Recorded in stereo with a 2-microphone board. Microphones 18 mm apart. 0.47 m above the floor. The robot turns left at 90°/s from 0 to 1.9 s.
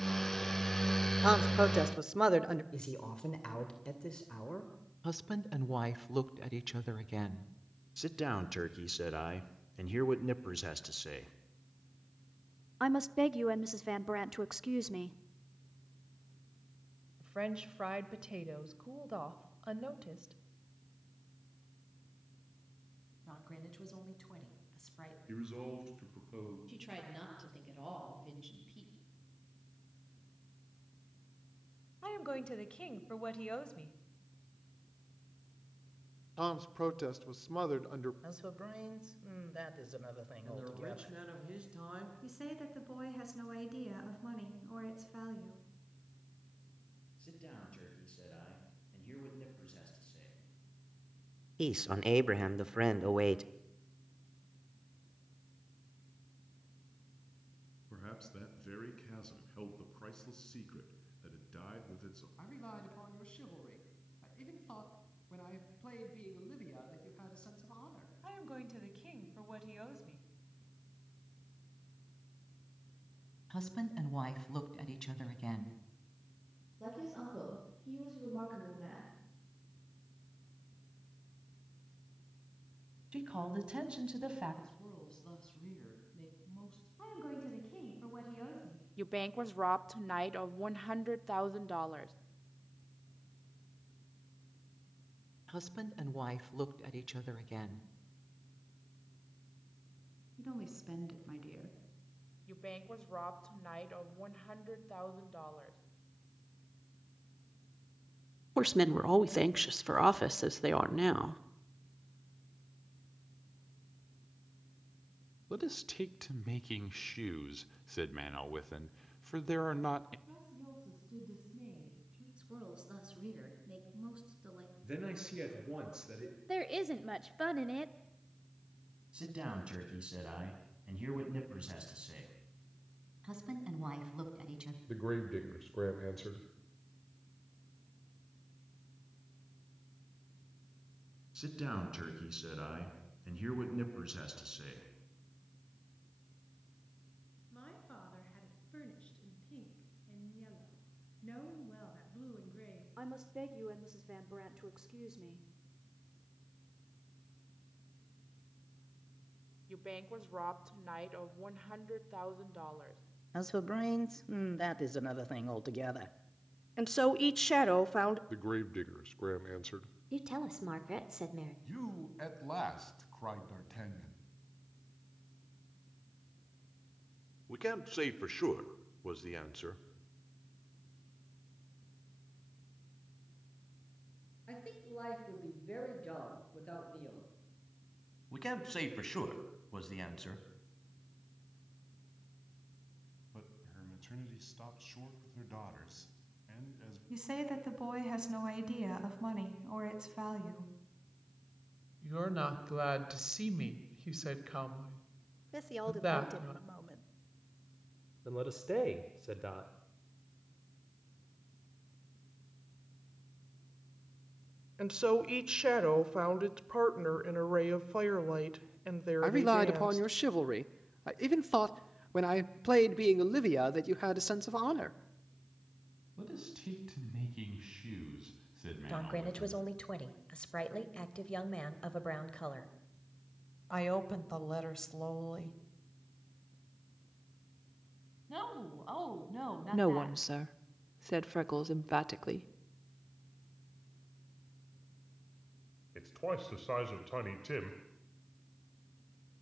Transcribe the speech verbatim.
Tom's protest was smothered under. Is he often out at this hour? Husband and wife looked at each other again. Sit down, Turkey, said I, and hear what Nippers has to say. I must beg you and Missus Van Brandt to excuse me. The French fried potatoes cooled off unnoticed. Thought Greenwich was only twenty, a sprite. He resolved to propose. She tried not to think at all of Injun Pete. I am going to the king for what he owes me. Tom's protest was smothered under. As for brains, mm, that is another thing and altogether. The rich men of his time. You say that the boy has no idea of money or its value. Sit down, Turkey, said I, and hear what Nippers has to say. Peace on Abraham the friend await. Perhaps that very chasm held the priceless secret that had died with its own. I relied upon your chivalry. I even thought when I played being Olivia that you had a sense of honor. I am going to the king for what he owes me. Husband and wife looked at each other again. Like his uncle, he was a remarkable man. She called attention to the fact that worlds thus reared make most. I am going to the king for what he owes me. Your bank was robbed tonight of one hundred thousand dollars. Husband and wife looked at each other again. You'd only spend it, my dear. Your bank was robbed tonight of one hundred thousand dollars. Horsemen were always anxious for office as they are now. Let us take to making shoes, said Manawithan, for there are not. Graciosa stood dismayed. Treats worlds thus reared make most delightful. Then I see at once that it. There isn't much fun in it. Sit down, Turkey, said I, and hear what Nippers has to say. Husband and wife looked at each other. The gravediggers, Graham answered. Sit down, Turkey, said I, and hear what Nippers has to say. My father had it furnished in pink and yellow, knowing well that blue and gray. I must beg you and Missus Van Brandt to excuse me. Your bank was robbed tonight of one hundred thousand dollars. As for brains, mm, that is another thing altogether. And so each shadow found. The gravediggers, Graham answered. Do tell us, Margaret, said Mary. You at last, cried D'Artagnan. We can't say for sure, was the answer. I think life would be very dull without Neil. We can't say for sure, was the answer. But her maternity stopped short with her daughters, and as... You say that the boy has no idea of money or its value. You're not glad to see me, he said calmly. Bessie Alden looked at him a moment. Then let us stay, said Dot. And so each shadow found its partner in a ray of firelight, and there I relied danced. Upon your chivalry. I even thought, when I played being Olivia, that you had a sense of honor. Let us take to making shoes, said Manawithan. Don Greenwich was only twenty, a sprightly, active young man of a brown color. I opened the letter slowly. No, oh, no, not No that. one, sir, said Freckles emphatically. It's twice the size of Tiny Tim.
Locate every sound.
1.2 s a man speaking: 65° right, 1.3 m; by 2.6 s 125° right, 1.3 m
2.7 s a man speaking: 50° left (ahead or behind), 2 m
5.0 s a woman speaking: 10° right (ahead or behind), 1.0 m
8.0 s a man speaking: 15° right (ahead or behind), 1.2 m
12.8 s a woman speaking: 25° right (ahead or behind), 0.8 m
17.2 s a woman speaking: 45° right (ahead or behind), 1.6 m
23.3 s a woman speaking: 20° left (ahead or behind), 5 m
25.3 s a man speaking: 35° right (ahead or behind), 7.5 m
26.7 s a woman speaking: 10° right (ahead or behind), 10 m
32.0 s a woman speaking: 60° left (ahead or behind), 2 m
36.4 s a man speaking: 15° right (ahead or behind), 1.2 m
38.2 s a man speaking: 50° right (ahead or behind), 2.5 m
40.5 s a man speaking: 70° right (ahead or behind), 5 m
42.2 s a woman speaking: 15° right (ahead or behind), 5 m
47.2 s a man speaking: 80° left, 9 m
51.6 s a man speaking: 40° right (ahead or behind), 1.0 m
57.9 s a man speaking: 35° left (ahead or behind), 4.5 m
62.4 s a man speaking: 70° left (ahead or behind), 4 m
68.2 s a woman speaking: 20° right (ahead or behind), 4 m
73.5 s a woman speaking: 25° left (ahead or behind), 3 m
76.8 s a woman speaking: 15° right (ahead or behind), 10 m
83.1 s a woman speaking: 70° right (ahead or behind), 4 m
84.6 s a woman speaking: 45° left (ahead or behind), 4.5 m
87.0 s a woman speaking: 50° left (ahead or behind), 5 m
89.0 s a woman speaking: centre (ahead or behind), 0.8 m
95.5 s a woman speaking: 15° right (ahead or behind), 1.4 m
100.4 s a woman speaking: 15° right (ahead or behind), 4.5 m
102.5 s a woman speaking: 40° left (ahead or behind), 2.5 m
108.6 s a woman speaking: 15° right (ahead or behind), 0.9 m
115.5 s a man speaking: 5° left (ahead or behind), 1.0 m
120.3 s a woman speaking: 55° right (ahead or behind), 4.5 m
122.4 s a woman speaking: 60° right (ahead or behind), 7 m
124.8 s a man speaking: 40° right (ahead or behind), 7.5 m
126.5 s a woman speaking: 25° right (ahead or behind), 0.9 m
129.1 s a man speaking: 70° right (ahead or behind), 4.5 m
133.2 s a woman speaking: 50° right (ahead or behind), 4.5 m
134.9 s a man speaking: 10° left (ahead or behind), 2 m
141.3 s a man speaking: 30° right (ahead or behind), 5.5 m
147.5 s a woman speaking: 75° left (ahead or behind), 6 m
153.0 s a woman speaking: 40° right (ahead or behind), 1.6 m
159.7 s a woman speaking: 40° right (ahead or behind), 1.6 m
163.3 s a man speaking: 20° left (ahead or behind), 0.7 m
166.8 s a woman speaking: 20° left (ahead or behind), 0.9 m
168.3 s a man speaking: 40° left (ahead or behind), 0.9 m
170.1 s a woman speaking: 40° right (ahead or behind), 1.6 m
171.7 s a man speaking: 15° left (ahead or behind), 3 m
177.5 s a man speaking: 15° left (ahead or behind), 1.4 m
184.5 s a man speaking: 80° left, 10 m
188.3 s a man speaking: 20° left (ahead or behind), 3 m
193.3 s a man speaking: 5° right (ahead or behind), 3.5 m
197.1 s a woman speaking: 45° right (ahead or behind), 4 m
202.0 s a woman speaking: 35° right (ahead or behind), 2.5 m
205.5 s a woman speaking: 5° right (ahead or behind), 1.2 m
208.2 s a man speaking: 20° right (ahead or behind), 1.5 m
214.8 s a woman speaking: 45° right (ahead or behind), 1.4 m
219.2 s a man speaking: 15° right (ahead or behind), 0.8 m
226.2 s a man speaking: 35° right (ahead or behind), 4 m
228.9 s a woman speaking: 60° left (ahead or behind), 2 m
233.7 s a woman speaking: 25° left (ahead or behind), 1.9 m
238.3 s a woman speaking: 15° right (ahead or behind), 3.5 m
239.7 s a woman speaking: 15° right (ahead or behind), 0.8 m
245.9 s a man speaking: centre (ahead or behind), 1.9 m